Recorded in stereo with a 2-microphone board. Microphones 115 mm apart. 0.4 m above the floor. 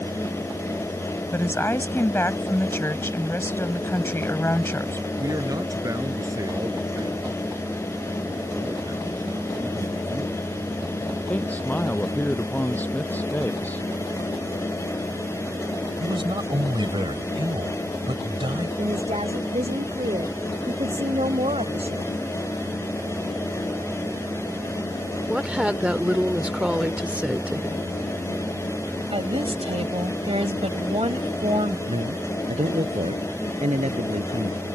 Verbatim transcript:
But his eyes came back from the church and rested on the country around Chartres. We are not bound to say all of it. A faint smile appeared upon Smith's face. He was not only very ill, but dying. In his dazzled vision clear, he could see no more of the ship. What had that little Miss Crawley to say to him? At this table, there is but one form. No, don't look up, and inevitably come.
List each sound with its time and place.
1.3 s a woman speaking: 20° left (ahead or behind)
5.2 s a man speaking: 30° right (ahead or behind)
11.3 s a man speaking: 15° left (ahead or behind)
16.0 s a man speaking: 50° right (ahead or behind)
18.8 s a woman speaking: 60° right (ahead or behind)
25.3 s a woman speaking: 10° right (ahead or behind)
29.1 s a woman speaking: 60° right (ahead or behind)
31.9 s a man speaking: 75° right (ahead or behind)